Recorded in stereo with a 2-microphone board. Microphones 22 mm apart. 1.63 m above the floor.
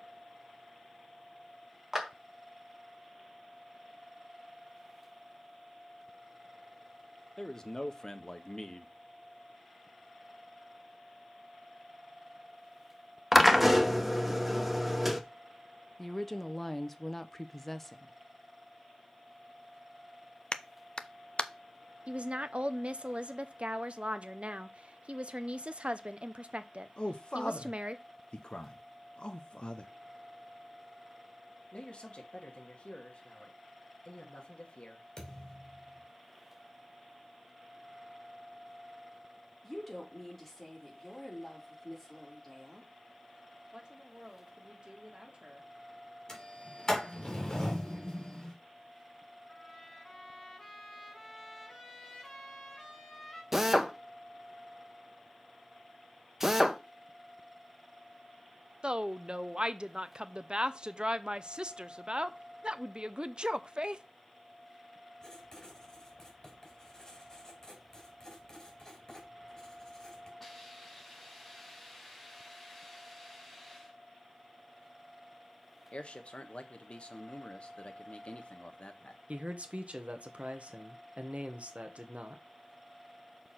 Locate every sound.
1.9 s a clap: 10° right (ahead or behind), 1.8 m
7.4 s a man speaking: 25° left (ahead or behind), 0.9 m
13.3 s a drill: centre (ahead or behind), 0.9 m
16.0 s a woman speaking: 10° left (ahead or behind), 0.6 m
20.5 s a clap: 50° left (ahead or behind), 0.6 m
22.1 s a woman speaking: 60° right (ahead or behind), 0.7 m
27.0 s a man speaking: 55° left (ahead or behind), 0.7 m
31.7 s a man speaking: 55° left (ahead or behind), 1.6 m
35.2 s a thud: 30° left (ahead or behind), 3 m
39.6 s a woman speaking: 10° left (ahead or behind), 3.5 m
43.7 s a woman speaking: 40° right (ahead or behind), 3 m
46.3 s a sliding door: 25° left (ahead or behind), 3 m
49.5 s a trumpet: 20° left (ahead or behind), 4 m
53.5 s a drill: 20° right (ahead or behind), 0.9 m
58.8 s a woman speaking: 45° right (ahead or behind), 0.6 m
65.2 s writing: 30° left (ahead or behind), 3 m
70.4 s a hiss: 10° left (ahead or behind), 3 m
75.9 s a man speaking: 60° left (ahead or behind), 1.1 m
79.3 s a man speaking: 80° right, 1.3 m